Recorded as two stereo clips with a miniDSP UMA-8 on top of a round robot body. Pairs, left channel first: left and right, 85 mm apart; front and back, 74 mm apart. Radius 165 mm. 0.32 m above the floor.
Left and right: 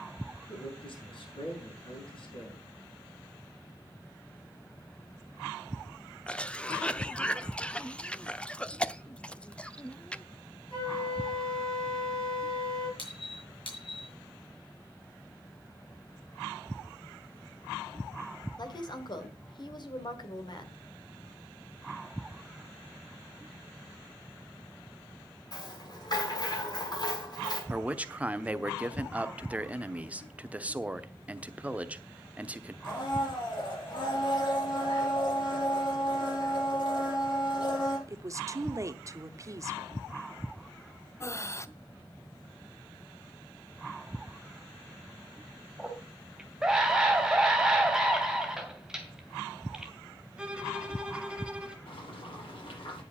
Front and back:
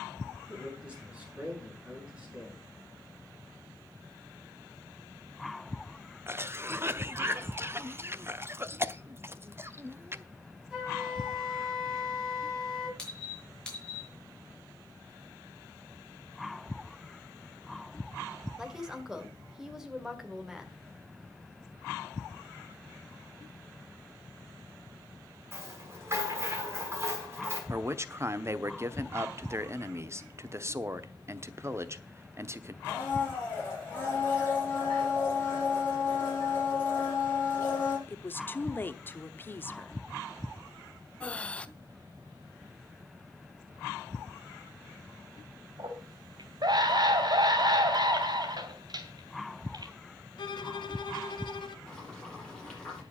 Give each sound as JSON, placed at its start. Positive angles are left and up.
{"t": 0.5, "sound": "a man speaking", "azimuth_deg": 105, "distance_m": 7.5}
{"t": 6.3, "sound": "a cough", "azimuth_deg": 160, "distance_m": 1.1}
{"t": 10.7, "sound": "a flute", "azimuth_deg": 95, "distance_m": 7.5}
{"t": 13.0, "sound": "a squeak", "azimuth_deg": 80, "distance_m": 5.5}
{"t": 18.6, "sound": "a woman speaking", "azimuth_deg": 95, "distance_m": 2.5}
{"t": 25.5, "sound": "a rattle", "azimuth_deg": 125, "distance_m": 6.0}
{"t": 27.7, "sound": "a man speaking", "azimuth_deg": -155, "distance_m": 1.2}
{"t": 32.8, "sound": "a blender", "azimuth_deg": 65, "distance_m": 6.0}
{"t": 38.1, "sound": "a woman speaking", "azimuth_deg": -55, "distance_m": 1.1}
{"t": 41.2, "sound": "breathing", "azimuth_deg": 60, "distance_m": 0.9}
{"t": 45.8, "sound": "a scream", "azimuth_deg": -170, "distance_m": 3.0}
{"t": 50.4, "sound": "a violin", "azimuth_deg": -10, "distance_m": 1.6}
{"t": 51.9, "sound": "boiling", "azimuth_deg": 80, "distance_m": 7.0}